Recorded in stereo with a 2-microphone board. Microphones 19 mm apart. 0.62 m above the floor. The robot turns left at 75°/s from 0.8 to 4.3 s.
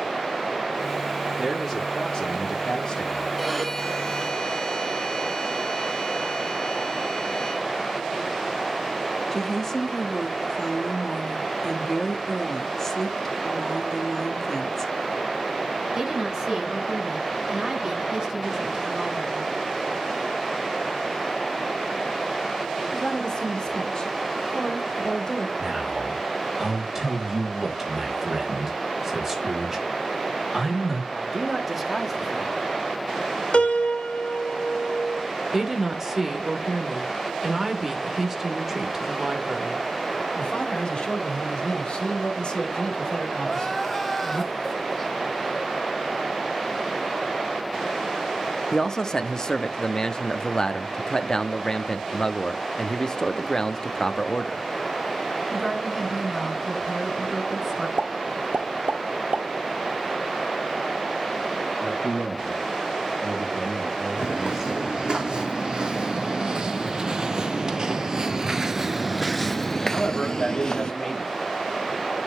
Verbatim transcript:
There is a crossing into Pakistan. To hasten to work the following morning and very early slipped along the line fence. They did not see or hear me, and I being hasty retreat to the library. Run the soon speech, or they'll do it. Now, I'll tell you what, my friend, said Scrooge. I'm not... Do not disguise the fact. They did not see or hear me, and I beat a hasty retreat to the library. My father has assured me he has never seen or concealed any Confederate officer. He also sent his servant to the mansion of the latter to cut down the rampant mugwort, and he restored the grounds to proper order. The garden had been allowed to appear a broken start. However, that didn't have me.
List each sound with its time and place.
1.4 s a man speaking: 160° right, 1.6 m; by 3.3 s 60° left, 1.6 m
3.4 s a violin: straight behind, 1.0 m; by 7.8 s 110° left, 1.0 m
9.3 s a woman speaking: 25° left (ahead or behind), 1.0 m
15.9 s a woman speaking: 25° right (ahead or behind), 4.5 m
22.9 s a woman speaking: 45° left (ahead or behind), 1.3 m
25.6 s a man speaking: 15° right (ahead or behind), 4 m
31.1 s a man speaking: 10° right (ahead or behind), 1.4 m
33.5 s a piano: 65° left (ahead or behind), 1.6 m
35.5 s a woman speaking: 25° right (ahead or behind), 1.5 m
40.4 s a man speaking: 55° left (ahead or behind), 2 m
43.4 s crying: 15° left (ahead or behind), 1.1 m
48.7 s a man speaking: 35° left (ahead or behind), 0.6 m
55.5 s a woman speaking: 5° left (ahead or behind), 5 m
58.0 s a pop: 80° right, 0.6 m
61.8 s a man speaking: 25° right (ahead or behind), 6.5 m
64.2 s footsteps: 45° right (ahead or behind), 2.5 m; by 70.9 s 35° left (ahead or behind), 1.0 m
69.9 s a man speaking: 45° left (ahead or behind), 1.6 m